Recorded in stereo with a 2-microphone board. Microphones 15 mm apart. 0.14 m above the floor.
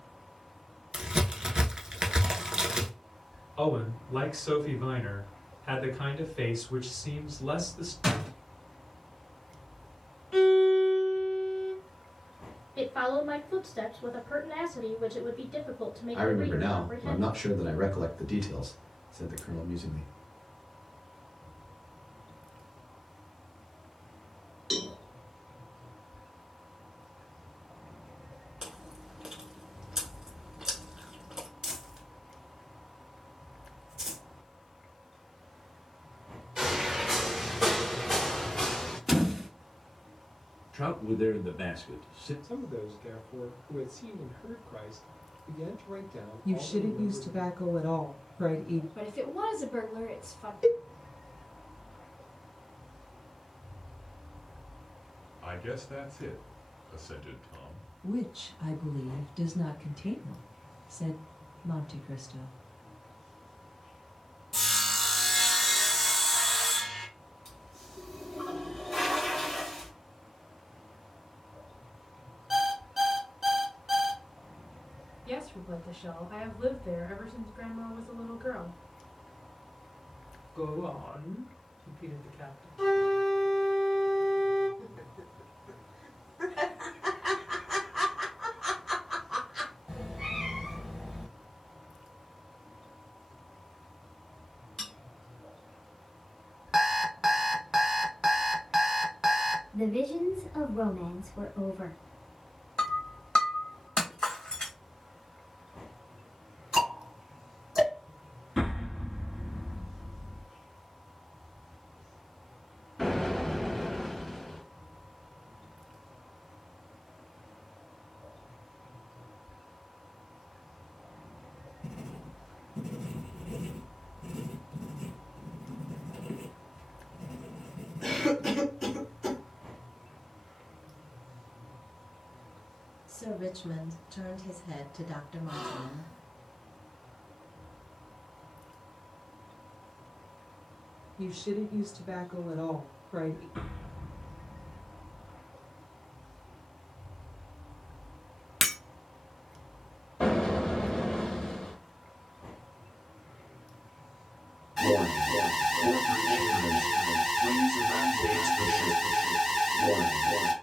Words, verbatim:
Owen, like Sophie Viner, had the kind of face which seems less the st- It followed my footsteps with a pertinacity which it would be difficult to make I remember now, but I'm not sure that I recollect the details, said the colonel musingly. Trout were there in the basket. Sit. Some of those, therefore, who had seen and heard Christ, began to write down. You shouldn't use tobacco at all, cried Edie. But if it was a burglar, it's fun. I guess that's it, assented Tom. Which, I believe, does not contain one, said Monte Cristo. Yes, replied the shell. I have lived there ever since Grandma was a little girl. Go on, repeated the captain. The visions of romance were over. Sir Richmond turned his head to Doctor Martin. You shouldn't use tobacco at all, cried Edie.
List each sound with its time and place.
0.9 s a crack: 60° right (ahead or behind), 0.6 m
3.6 s a man speaking: 10° right (ahead or behind), 1.4 m
8.0 s a door slam: 25° right (ahead or behind), 0.9 m
10.3 s a violin: 35° left (ahead or behind), 1.7 m
12.8 s a woman speaking: 10° left (ahead or behind), 1.2 m
16.1 s a man speaking: 25° right (ahead or behind), 1.3 m
19.4 s a pop: 20° right (ahead or behind), 0.5 m
24.7 s a cowbell: 10° right (ahead or behind), 0.7 m
28.6 s chewing: 35° right (ahead or behind), 0.7 m
31.6 s crumpling: 20° right (ahead or behind), 1.0 m
36.6 s footsteps: 35° right (ahead or behind), 0.9 m; by 39.0 s 60° left (ahead or behind), 1.0 m
39.1 s a door slam: 5° right (ahead or behind), 0.7 m
40.7 s a man speaking: 5° left (ahead or behind), 1.2 m
42.4 s a man speaking: 25° left (ahead or behind), 1.8 m
46.5 s a woman speaking: 25° left (ahead or behind), 1.7 m
49.0 s a woman speaking: 25° left (ahead or behind), 1.5 m
50.6 s a cowbell: 30° right (ahead or behind), 0.6 m
55.4 s a man speaking: 25° left (ahead or behind), 1.3 m
58.0 s a woman speaking: 15° right (ahead or behind), 1.0 m
64.5 s sawing: 15° left (ahead or behind), 0.7 m
67.5 s a toilet flushing: 20° left (ahead or behind), 1.9 m
72.5 s an alarm clock: 15° right (ahead or behind), 0.6 m
75.3 s a woman speaking: 25° right (ahead or behind), 1.8 m
80.5 s a woman speaking: 20° left (ahead or behind), 1.8 m
82.8 s a flute: centre (ahead or behind), 1.2 m
84.8 s laughter: 10° right (ahead or behind), 1.7 m
89.9 s a cat meowing: 50° right (ahead or behind), 1.1 m
94.8 s a bell: 30° left (ahead or behind), 1.6 m
96.7 s an alarm clock: 20° right (ahead or behind), 0.5 m
99.7 s a woman speaking: 20° left (ahead or behind), 1.1 m
102.8 s breaking glass: 85° left, 0.8 m
106.7 s ticking: 20° right (ahead or behind), 1.7 m
108.6 s an explosion: 10° left (ahead or behind), 1.2 m
113.0 s an explosion: 30° left (ahead or behind), 1.9 m
121.8 s writing: 40° right (ahead or behind), 1.1 m
128.0 s a cough: 20° left (ahead or behind), 1.7 m
133.1 s a woman speaking: 30° left (ahead or behind), 1.4 m
135.5 s a gasp: 40° right (ahead or behind), 1.3 m
141.2 s a woman speaking: 20° right (ahead or behind), 1.2 m
143.6 s an explosion: 25° left (ahead or behind), 1.4 m
148.6 s breaking glass: 5° right (ahead or behind), 0.5 m
150.2 s an explosion: 70° left (ahead or behind), 0.8 m
154.8 s an alarm: 5° right (ahead or behind), 1.7 m